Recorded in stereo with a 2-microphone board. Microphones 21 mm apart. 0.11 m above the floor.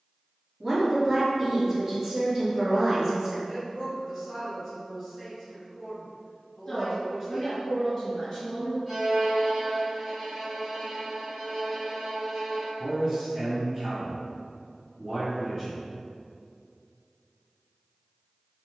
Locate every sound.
0.6 s a woman speaking: 15° right (ahead or behind), 1.4 m
3.5 s a woman speaking: 15° right (ahead or behind), 1.6 m
6.7 s a woman speaking: 25° left (ahead or behind), 1.8 m
8.9 s a violin: 15° left (ahead or behind), 1.9 m
12.8 s a man speaking: 15° right (ahead or behind), 1.1 m